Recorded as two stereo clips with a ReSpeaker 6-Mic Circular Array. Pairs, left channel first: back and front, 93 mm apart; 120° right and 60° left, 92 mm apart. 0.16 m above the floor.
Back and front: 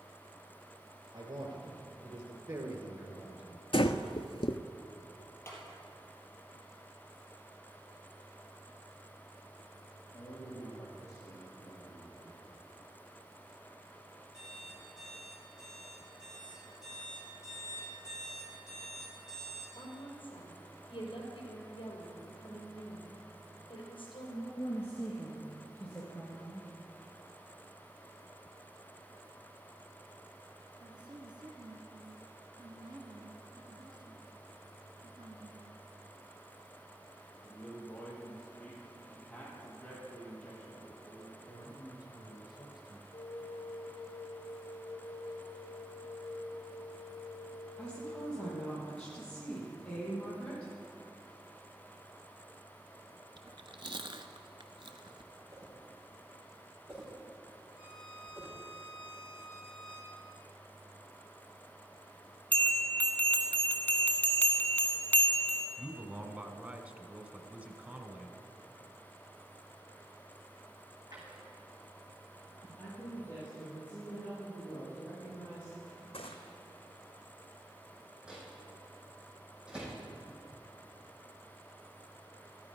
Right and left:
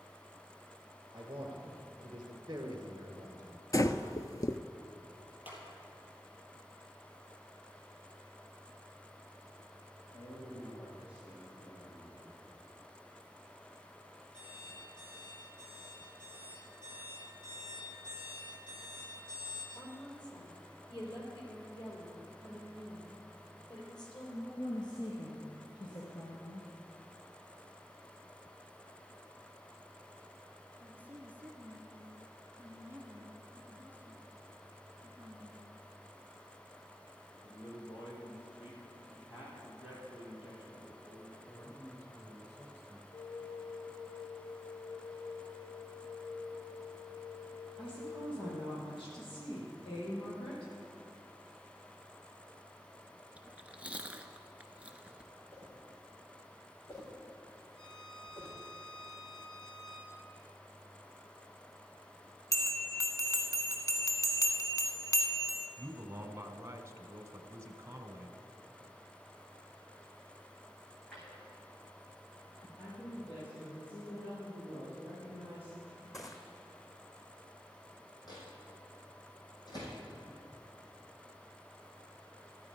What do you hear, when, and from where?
1.1 s a man speaking: 10° left, 3 m; by 3.6 s 40° left, 1.3 m
3.7 s breathing: 170° right, 0.6 m
5.5 s a clap: 120° right, 3.5 m
10.1 s a man speaking: 125° right, 5 m
14.3 s an alarm clock: 85° right, 5 m
19.8 s a woman speaking: 155° right, 4.5 m
24.6 s a woman speaking: 115° right, 2 m
30.8 s a woman speaking: 5° right, 1.6 m
37.4 s a man speaking: 100° right, 6 m
41.5 s a man speaking: 175° right, 2 m
43.1 s a flute: 160° right, 0.8 m
47.8 s a woman speaking: 100° right, 6 m
53.4 s chewing: 10° right, 0.9 m
55.5 s a whoosh: 60° right, 5.5 m
57.8 s a violin: 160° right, 4.5 m
62.5 s a bell: 120° right, 1.1 m
65.8 s a man speaking: 60° left, 1.2 m
71.1 s a drawer: 40° right, 4 m
72.8 s a woman speaking: 110° right, 6 m
76.1 s crushing: 170° right, 1.8 m
78.3 s a microwave: 80° right, 4.5 m